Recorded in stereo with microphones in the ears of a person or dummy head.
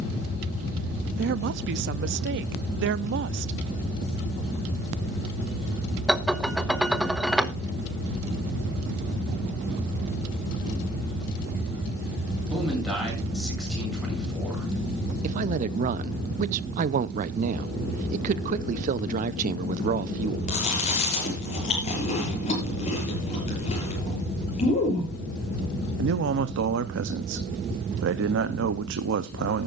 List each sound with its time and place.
1.1 s a woman speaking: 60° right (ahead or behind), 0.6 m
6.1 s dishes clattering: 5° right (ahead or behind), 1.0 m
12.5 s a man speaking: 5° left (ahead or behind), 8.5 m
15.2 s a man speaking: 45° right (ahead or behind), 0.7 m
20.5 s chewing: 45° left (ahead or behind), 6 m
26.0 s a man speaking: 65° right (ahead or behind), 0.7 m